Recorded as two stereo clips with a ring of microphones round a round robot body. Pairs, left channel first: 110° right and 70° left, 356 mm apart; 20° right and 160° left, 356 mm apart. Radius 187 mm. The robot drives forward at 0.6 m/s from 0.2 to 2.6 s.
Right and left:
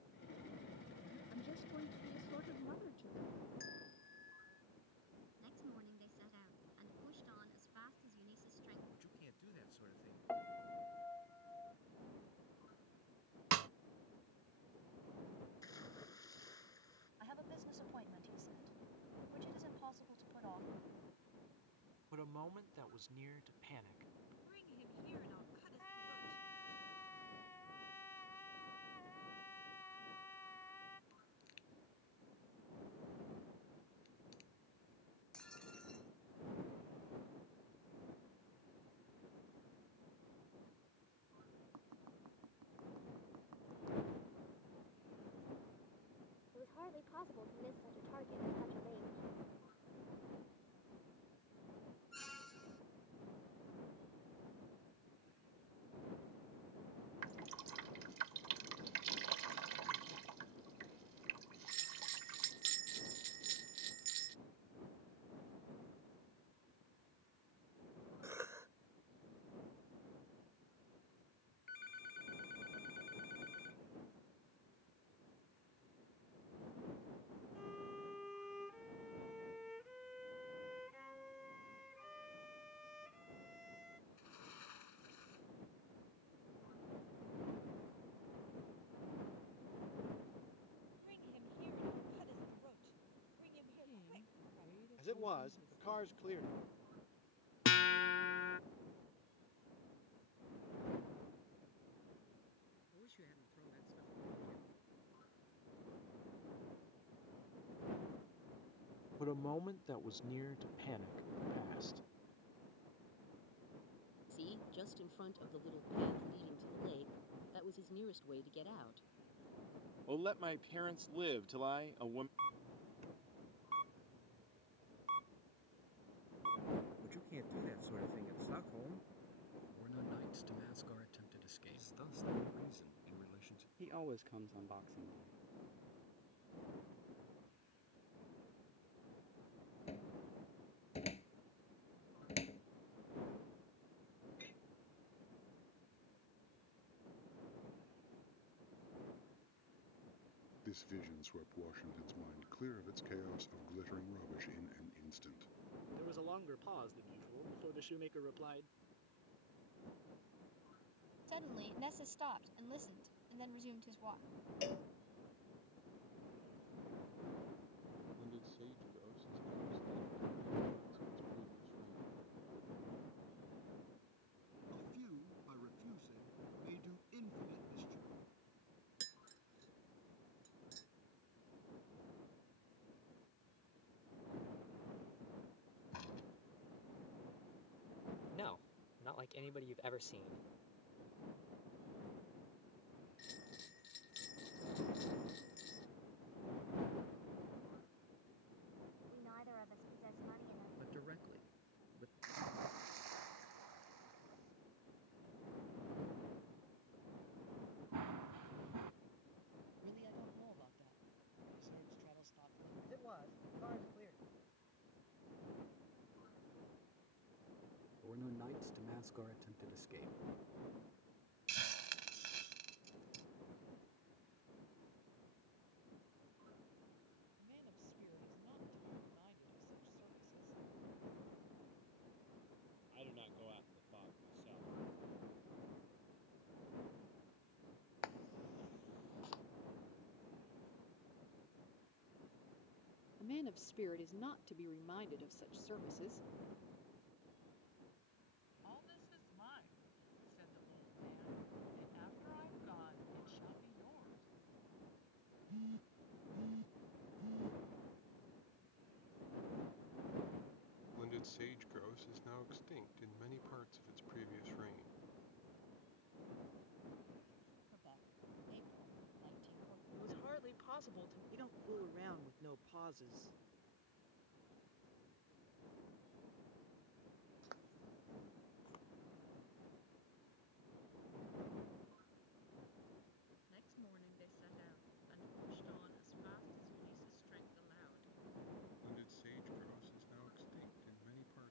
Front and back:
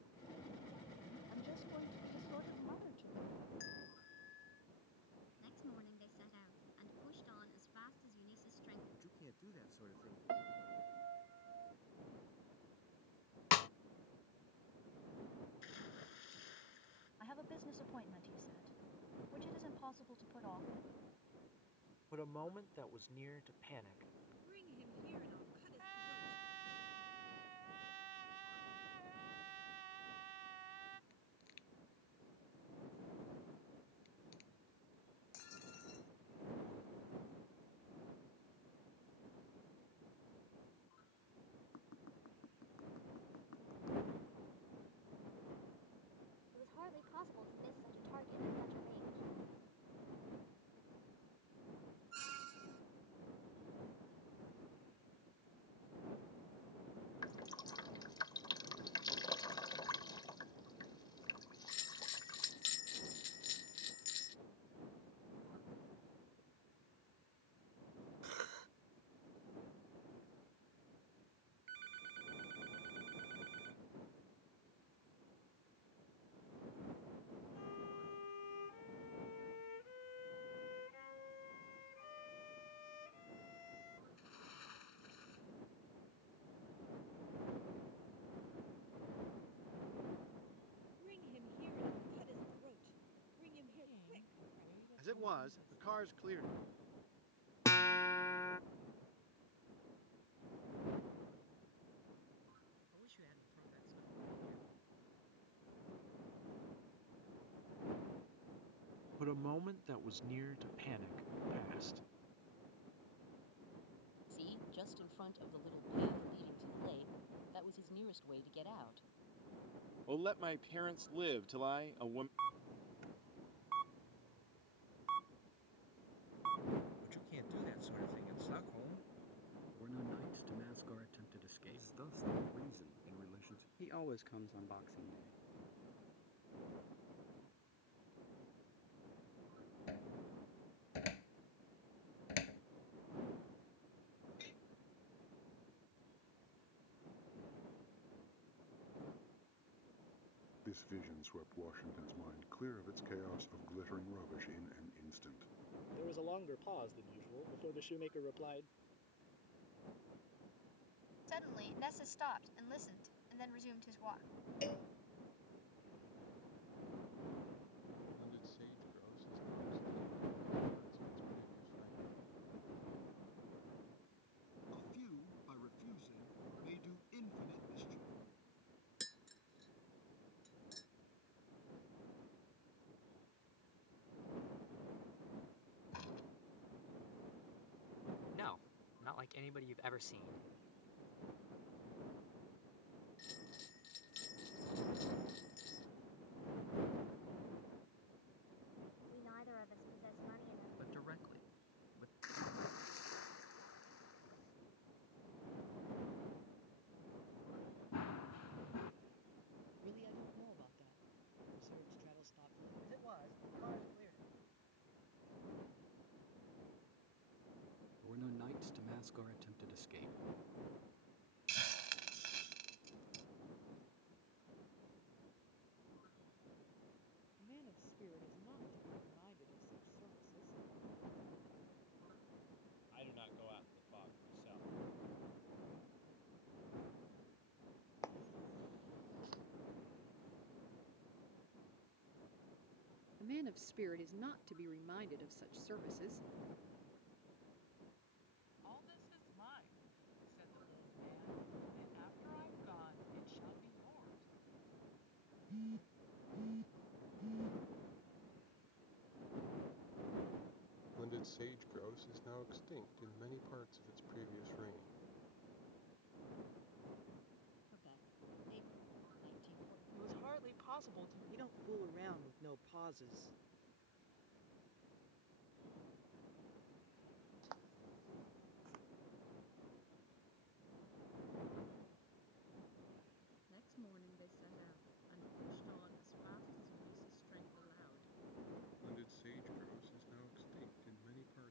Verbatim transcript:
I'm just going to be a sort of mother to her. Next morning they set out, and pushed on as fast as Eunice's strength. But you can't do that sort of thing. I have a business appointment, he said, which it is impossible to put off. But a moment that was near to panic. Bring him here and I'll cut his throat. It was hardly possible to miss such a target at such a range. As it was, the cars cleared. I wish you hadn't thrown that stuff away. But a moment that was near to panic passed. See, just in front of the little path leading to the lake, that was his nearest way to get out. Oh, let my parents live till I, a woman... But you can't do that sort of thing in Stockholm. We're no knights to mask our attempted escape. It's thus the reason in relation to... He always comes on Boxing Day. This vision swept Washington's mind clear of its chaos of glittering rubbish in an instant. There was a longer pause than usual before the shoemaker replied. Suddenly, Nessus stopped and listened, and then resumed his walk. When did Sage go since the first day to its previous rank? A few, by refusing, may do infinite mischief. No, not like anybody you've ever seen. We neither of us possess money enough. But directly, with... Really, I don't know about that. Sir Straddle stopped. As it was, the cars cleared. We're no knights to mask our attempted escape. A man of spirit is not to be denied with such services. I do not go out in the fog myself. A man of spirit is not to be reminded of such services. All this is mine, said the old man, and after I've gone, it shall be yours. Splendid sage-grouse is now extinct in many parts of its previous reign. Quebec, April nineteen forty. It was hardly possible to... You don't fool around with no pauses. Next morning they set out, and pushed on as fast as Eunice's strength allowed. Splendid sage-grouse is now extinct in many parts.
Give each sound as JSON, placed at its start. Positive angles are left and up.
{"t": 1.3, "sound": "a woman speaking", "azimuth_deg": -50}
{"t": 3.6, "sound": "a bell", "azimuth_deg": -45}
{"t": 5.4, "sound": "a woman speaking", "azimuth_deg": 20}
{"t": 8.9, "sound": "a man speaking", "azimuth_deg": -105}
{"t": 10.3, "sound": "a piano", "azimuth_deg": 165}
{"t": 13.5, "sound": "a snare drum", "azimuth_deg": 10}
{"t": 15.6, "sound": "a splash", "azimuth_deg": -30}
{"t": 17.2, "sound": "a woman speaking", "azimuth_deg": 65}
{"t": 22.1, "sound": "a man speaking", "azimuth_deg": 60}
{"t": 24.4, "sound": "a woman speaking", "azimuth_deg": -135}
{"t": 25.8, "sound": "a trumpet", "azimuth_deg": 165}
{"t": 31.1, "sound": "a pop", "azimuth_deg": -60}
{"t": 35.3, "sound": "dishes clattering", "azimuth_deg": -25}
{"t": 41.7, "sound": "tapping", "azimuth_deg": 35}
{"t": 46.5, "sound": "a woman speaking", "azimuth_deg": 165}
{"t": 52.1, "sound": "a squeak", "azimuth_deg": 160}
{"t": 57.2, "sound": "dripping", "azimuth_deg": 55}
{"t": 61.7, "sound": "a bell", "azimuth_deg": 25}
{"t": 68.2, "sound": "a cough", "azimuth_deg": 150}
{"t": 71.7, "sound": "a phone ringing", "azimuth_deg": -175}
{"t": 77.5, "sound": "a violin", "azimuth_deg": -20}
{"t": 84.1, "sound": "a sliding door", "azimuth_deg": -70}
{"t": 91.0, "sound": "a woman speaking", "azimuth_deg": 90}
{"t": 93.7, "sound": "a woman speaking", "azimuth_deg": -45}
{"t": 95.0, "sound": "a man speaking", "azimuth_deg": -175}
{"t": 97.7, "sound": "a guitar", "azimuth_deg": -100}
{"t": 102.9, "sound": "a man speaking", "azimuth_deg": -175}
{"t": 109.2, "sound": "a man speaking", "azimuth_deg": 175}
{"t": 114.3, "sound": "a woman speaking", "azimuth_deg": -55}
{"t": 120.1, "sound": "a man speaking", "azimuth_deg": 110}
{"t": 122.4, "sound": "a camera shutter", "azimuth_deg": 140}
{"t": 127.0, "sound": "a man speaking", "azimuth_deg": -15}
{"t": 129.7, "sound": "a man speaking", "azimuth_deg": -120}
{"t": 131.7, "sound": "a man speaking", "azimuth_deg": -120}
{"t": 133.8, "sound": "a man speaking", "azimuth_deg": 15}
{"t": 139.9, "sound": "a cupboard door", "azimuth_deg": -40}
{"t": 144.4, "sound": "a clink", "azimuth_deg": -25}
{"t": 150.7, "sound": "a man speaking", "azimuth_deg": -100}
{"t": 156.0, "sound": "a man speaking", "azimuth_deg": 40}
{"t": 161.3, "sound": "a woman speaking", "azimuth_deg": -5}
{"t": 164.6, "sound": "a cowbell", "azimuth_deg": -90}
{"t": 168.2, "sound": "a man speaking", "azimuth_deg": -5}
{"t": 174.7, "sound": "a man speaking", "azimuth_deg": 20}
{"t": 179.0, "sound": "tapping", "azimuth_deg": 65}
{"t": 185.9, "sound": "a crack", "azimuth_deg": -65}
{"t": 188.3, "sound": "a man speaking", "azimuth_deg": -40}
{"t": 193.2, "sound": "a bell", "azimuth_deg": -60}
{"t": 199.1, "sound": "a woman speaking", "azimuth_deg": 30}
{"t": 200.8, "sound": "a man speaking", "azimuth_deg": 0}
{"t": 202.2, "sound": "a splash", "azimuth_deg": 30}
{"t": 207.9, "sound": "running footsteps", "azimuth_deg": 25}
{"t": 209.8, "sound": "a man speaking", "azimuth_deg": 110}
{"t": 212.8, "sound": "a man speaking", "azimuth_deg": 160}
{"t": 218.0, "sound": "a man speaking", "azimuth_deg": 145}
{"t": 221.5, "sound": "a hiss", "azimuth_deg": 115}
{"t": 227.4, "sound": "a woman speaking", "azimuth_deg": 60}
{"t": 232.9, "sound": "a man speaking", "azimuth_deg": -5}
{"t": 238.0, "sound": "footsteps", "azimuth_deg": -100}
{"t": 243.2, "sound": "a woman speaking", "azimuth_deg": -170}
{"t": 248.6, "sound": "a woman speaking", "azimuth_deg": -65}
{"t": 255.5, "sound": "a phone buzzing", "azimuth_deg": 90}
{"t": 261.0, "sound": "a man speaking", "azimuth_deg": -100}
{"t": 267.7, "sound": "a woman speaking", "azimuth_deg": 30}
{"t": 269.9, "sound": "a woman speaking", "azimuth_deg": -165}
{"t": 271.3, "sound": "a man speaking", "azimuth_deg": 110}
{"t": 277.4, "sound": "footsteps", "azimuth_deg": 125}
{"t": 283.5, "sound": "a woman speaking", "azimuth_deg": -105}
{"t": 288.8, "sound": "a man speaking", "azimuth_deg": -85}